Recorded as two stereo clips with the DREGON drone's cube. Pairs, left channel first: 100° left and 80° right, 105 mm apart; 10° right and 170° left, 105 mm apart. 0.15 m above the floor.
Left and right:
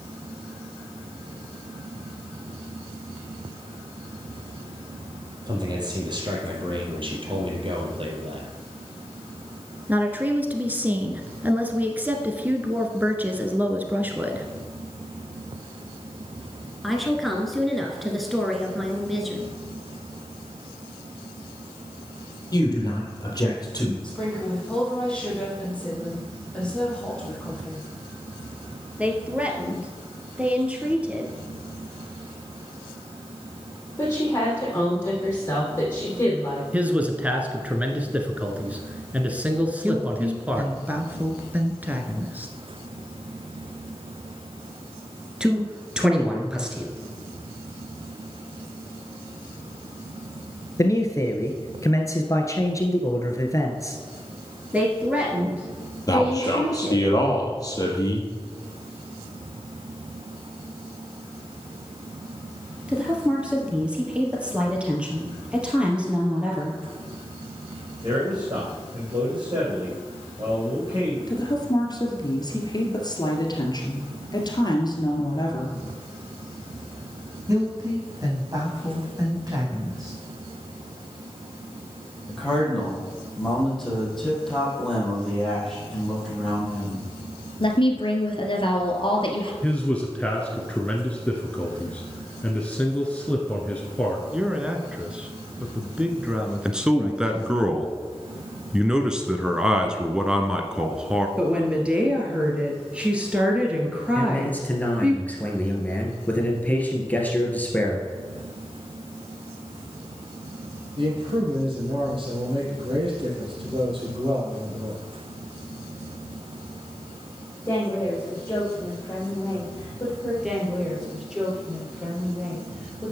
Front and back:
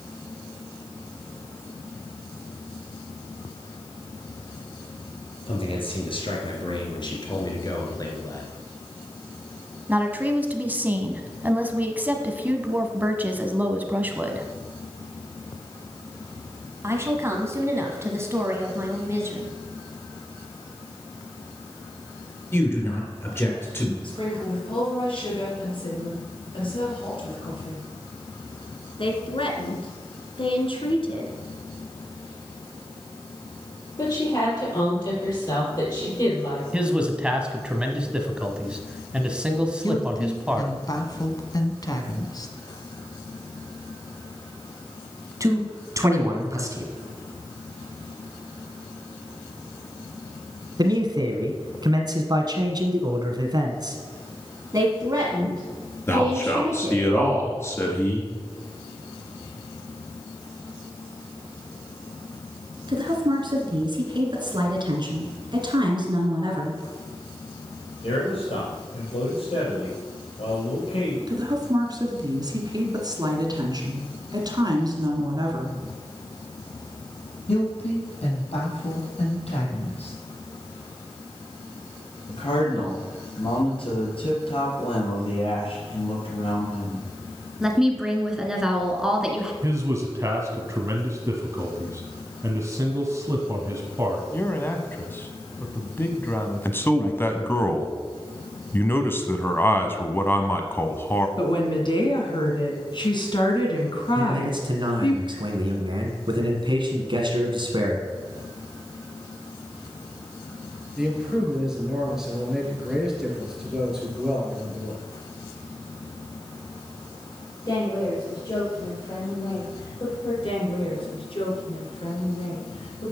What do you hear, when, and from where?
5.5 s a man speaking: 30° right, 3 m; by 8.5 s 70° right, 2.5 m
9.9 s a woman speaking: 135° right, 1.1 m
16.8 s a woman speaking: 170° right, 1.5 m
22.5 s a man speaking: 50° left, 3 m
24.0 s a woman speaking: 20° left, 4.5 m
29.0 s a woman speaking: 5° right, 1.9 m
34.0 s a woman speaking: 35° left, 5 m
36.7 s a man speaking: 130° right, 1.2 m
39.8 s a woman speaking: 15° right, 1.3 m
45.4 s a man speaking: 155° right, 1.7 m
50.8 s a man speaking: 145° left, 1.4 m
54.7 s a woman speaking: 150° right, 1.9 m
56.1 s a man speaking: 50° left, 2.5 m
62.9 s a woman speaking: 155° right, 2.5 m
68.0 s a man speaking: 35° right, 4.5 m
71.3 s a woman speaking: 135° left, 2.0 m
77.5 s a woman speaking: 20° right, 5.5 m
82.3 s a man speaking: 15° left, 4 m
87.6 s a woman speaking: 85° left, 1.9 m
89.6 s a man speaking: 165° left, 1.2 m
94.3 s a man speaking: 20° right, 1.2 m
96.7 s a man speaking: 10° right, 1.0 m
101.4 s a woman speaking: 5° right, 2.5 m
104.2 s a man speaking: 170° left, 1.8 m
111.0 s a man speaking: 105° right, 3.5 m
117.7 s a woman speaking: 35° left, 5 m
120.4 s a woman speaking: 5° left, 3 m